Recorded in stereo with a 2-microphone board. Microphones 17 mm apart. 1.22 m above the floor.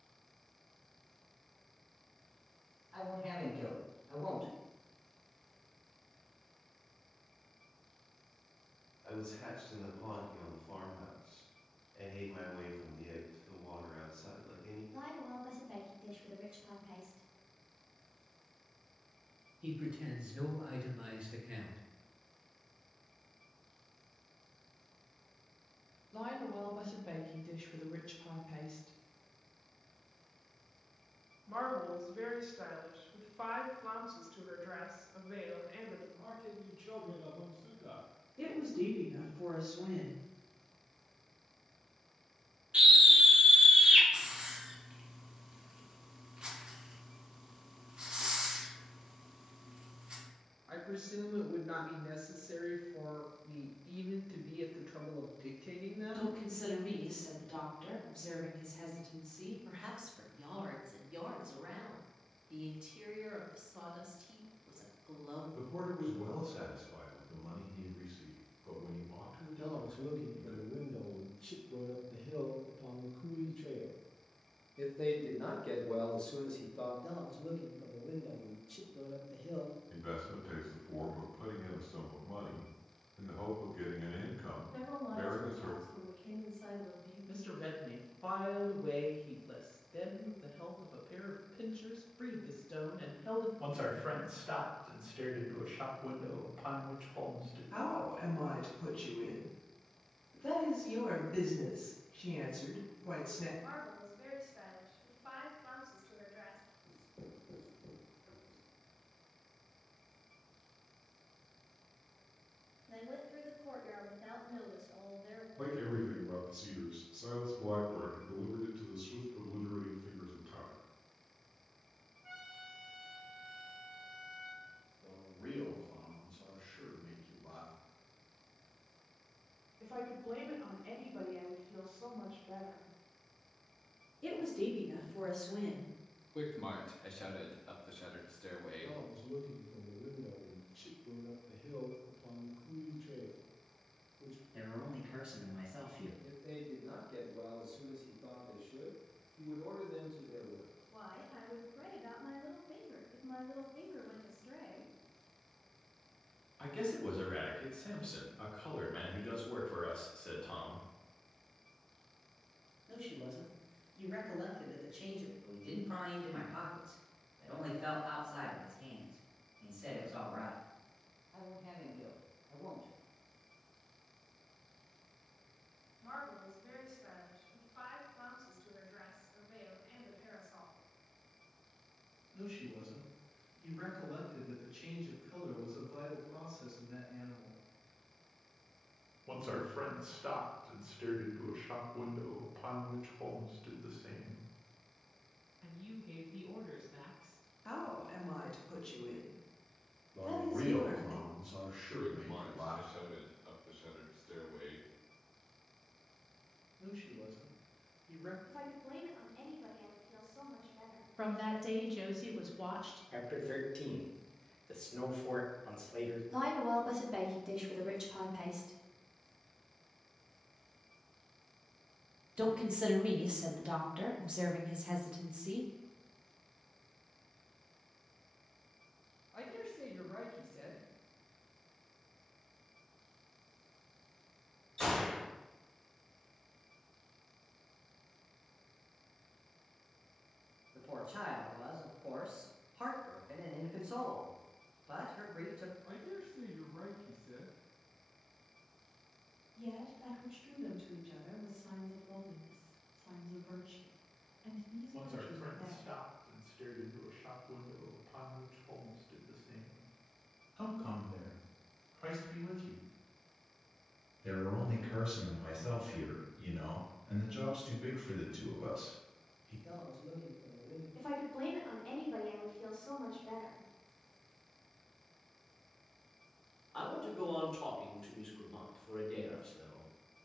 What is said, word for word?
I won't have him killed. I won't. I was hatched in the pond beyond the farmhouse. I ate my way from the egg to the water outside like any... Line a well-buttered baking dish with a rich plum paste. He pretends no itemized account. Line a well-buttered baking dish with a rich pie paste. Marvel is very stylish, with five flounces to her dress, a veil, and amber... Why can you children of Umsuka? It was deep enough for a swim. I presume it would not be necessary for me even to be at the trouble of dictating them? Don't consider me, said the doctor, observing his hesitancy. Perhaps for yards and yards around. The interior of the sawdust heap was aglow. The porter was well satisfied with the money he had received, but when he walked to the Ella was looking from the window when Chip rode up the hill upon the coulee trail. If they did not get well as soon as he thought... Della was looking from the window when Chip rode up the hill. Investment takes the form of putting in a sum of money in the hope of getting an income. Several miles were passed when we came in sight of a view... Mister Bethany filed away heedless. Then, with the help of a pair of pincers, freed the stone and held it... Once our friend stopped and stared into a shop window upon which Holmes did... How am I to put you in? That is your business, she answered, quite snap... Marvel was very stylish, with five flounces to her dress. They went through the courtyard without notice all their way. Like everything about the Cedars, Silas Blackburn had delivered it to the swift obliterating fingers of time. The real clowns are sure to make you rotten. If I could blame it on anybody, I would feel so much better. It was deep enough for a swim. Quick, Mart, I shouted up the shuttered stairway. Ella was looking from the window when Chip rode up the hill upon the coulee trail. Which... There were only Carson and myself here. If they did not get well as soon as he thought they should, he would order them to their work. Why, I would pray about my little finger, if my little finger went astray. I guess it was erratic. It's Sampson, a colored man who does work for us, said Tom. No, she wasn't. You recollected that the change of... We didn't pry into my pockets. It only fell outside of his hands. He said it was all right. I won't have him killed. I won't. Marvel was very stylish, with five flounces to her dress, a veil, and a parasol. No, she wasn't. You recollected that the change of color was a vital process in that animal. Once our friend stopped and stared into a shop window upon which Holmes did the same. And you gave the orders, Max. How am I to put you in? The that is real your... clowns are sure to make Mart, you rotten. I shouted up the shuttered stairway. No, she wasn't. You rec... If I could blame it on anybody, I would feel so much better. From that day, Josie was watched. Chapter thirteen. The Snow Fort on Slater's... Line a well-buttered baking dish with a rich pie paste. Don't consider me, said the doctor, observing his hesitancy. I dare say you're right, he said. The poor child was, of course, heartbroken and inconsolable. But her grief took... I dare say you're right, he said. Yet that which drew them to each other was signs of loveliness, signs of virtue. And these Once our friend stopped and stared into a shop window upon which Holmes did the same. How come there? Christ be with you. There are only Carson and myself here, you know, and the job's too big for the two of us. He... Della was looking from the window. If I could blame it on anybody, I would feel so much better. I want to go on talking to Miss Grammont for a day or so.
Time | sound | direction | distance
2.9 | a man speaking | 40° right (ahead or behind) | 1.8 m
9.0 | a man speaking | 65° left (ahead or behind) | 1.4 m
14.9 | a woman speaking | 60° right (ahead or behind) | 1.3 m
19.6 | a man speaking | 85° right | 0.6 m
26.1 | a woman speaking | 50° left (ahead or behind) | 0.6 m
31.5 | a woman speaking | 25° right (ahead or behind) | 0.6 m
36.2 | a man speaking | 70° right (ahead or behind) | 1.7 m
38.4 | a woman speaking | 80° right | 0.7 m
42.7 | a scream | 70° right (ahead or behind) | 0.9 m
44.1 | a hiss | 55° right (ahead or behind) | 0.5 m
50.7 | a woman speaking | 55° right (ahead or behind) | 0.7 m
56.1 | a woman speaking | 45° left (ahead or behind) | 1.0 m
59.6 | a woman speaking | 60° right (ahead or behind) | 0.6 m
65.5 | a man speaking | 35° right (ahead or behind) | 1.6 m
69.6 | a man speaking | 40° left (ahead or behind) | 1.5 m
74.8 | a man speaking | 50° left (ahead or behind) | 0.5 m
77.0 | a man speaking | 10° left (ahead or behind) | 0.5 m
79.9 | a man speaking | 50° left (ahead or behind) | 1.3 m
84.7 | a woman speaking | 40° left (ahead or behind) | 1.2 m
87.3 | a woman speaking | 55° left (ahead or behind) | 0.5 m
93.6 | a man speaking | 55° right (ahead or behind) | 0.9 m
97.7 | a woman speaking | 75° left (ahead or behind) | 1.0 m
103.6 | a woman speaking | 40° right (ahead or behind) | 1.0 m
106.8 | writing | 50° left (ahead or behind) | 1.3 m
112.9 | a woman speaking | 5° left (ahead or behind) | 0.7 m
115.6 | a man speaking | 75° right (ahead or behind) | 1.6 m
122.2 | a trumpet | 70° right (ahead or behind) | 1.7 m
125.0 | a man speaking | 45° left (ahead or behind) | 0.9 m
129.8 | a woman speaking | 45° right (ahead or behind) | 0.8 m
134.2 | a woman speaking | 20° left (ahead or behind) | 0.8 m
136.3 | a man speaking | 30° left (ahead or behind) | 0.5 m
138.8 | a man speaking | 5° left (ahead or behind) | 0.9 m
144.5 | a man speaking | 75° right (ahead or behind) | 1.2 m
146.2 | a man speaking | 80° right | 0.8 m
150.9 | a woman speaking | 15° left (ahead or behind) | 0.5 m
156.6 | a man speaking | 55° left (ahead or behind) | 0.7 m
162.9 | a man speaking | 40° right (ahead or behind) | 1.6 m
165.4 | a man speaking | 70° right (ahead or behind) | 1.3 m
171.3 | a man speaking | 65° right (ahead or behind) | 1.2 m
176.0 | a woman speaking | 40° left (ahead or behind) | 1.3 m
182.3 | a man speaking | 35° right (ahead or behind) | 1.7 m
189.3 | a man speaking | 45° right (ahead or behind) | 0.7 m
195.6 | a woman speaking | 55° right (ahead or behind) | 1.4 m
197.7 | a woman speaking | 30° left (ahead or behind) | 0.6 m
200.1 | a man speaking | 35° right (ahead or behind) | 1.0 m
202.0 | a man speaking | 55° right (ahead or behind) | 0.8 m
206.8 | a man speaking | 50° right (ahead or behind) | 0.8 m
208.4 | a woman speaking | 25° right (ahead or behind) | 0.7 m
211.2 | a woman speaking | 10° right (ahead or behind) | 0.5 m
213.1 | a man speaking | 45° left (ahead or behind) | 0.7 m
216.3 | a woman speaking | 35° right (ahead or behind) | 0.6 m
222.4 | a woman speaking | 70° right (ahead or behind) | 0.5 m
229.3 | a man speaking | 60° left (ahead or behind) | 0.6 m
234.8 | a gunshot | 60° left (ahead or behind) | 1.6 m
240.8 | a man speaking | 80° right | 0.7 m
245.8 | a man speaking | 55° right (ahead or behind) | 1.5 m
249.6 | a woman speaking | 35° right (ahead or behind) | 1.3 m
254.9 | a man speaking | 75° right (ahead or behind) | 1.4 m
260.6 | a man speaking | 10° left (ahead or behind) | 1.0 m
264.2 | a man speaking | 50° right (ahead or behind) | 1.6 m
269.6 | a man speaking | 5° right (ahead or behind) | 0.9 m
270.9 | a woman speaking | 70° left (ahead or behind) | 1.2 m
276.7 | a man speaking | 30° left (ahead or behind) | 0.7 m